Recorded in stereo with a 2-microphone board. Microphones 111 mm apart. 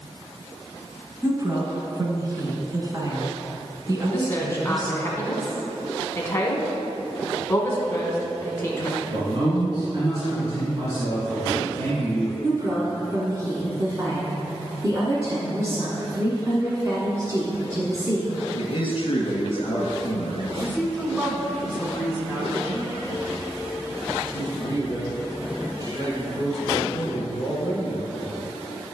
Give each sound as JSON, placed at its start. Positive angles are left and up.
{"t": 1.2, "sound": "a woman speaking", "side_deg": -30, "distance_m": 1.8}
{"t": 4.1, "sound": "a woman speaking", "side_deg": 25, "distance_m": 1.0}
{"t": 9.1, "sound": "a man speaking", "side_deg": -50, "distance_m": 2.5}
{"t": 12.4, "sound": "a woman speaking", "side_deg": -30, "distance_m": 1.4}
{"t": 18.6, "sound": "a man speaking", "side_deg": 50, "distance_m": 1.9}
{"t": 20.6, "sound": "a woman speaking", "side_deg": -10, "distance_m": 1.1}
{"t": 24.3, "sound": "a man speaking", "side_deg": -40, "distance_m": 2.0}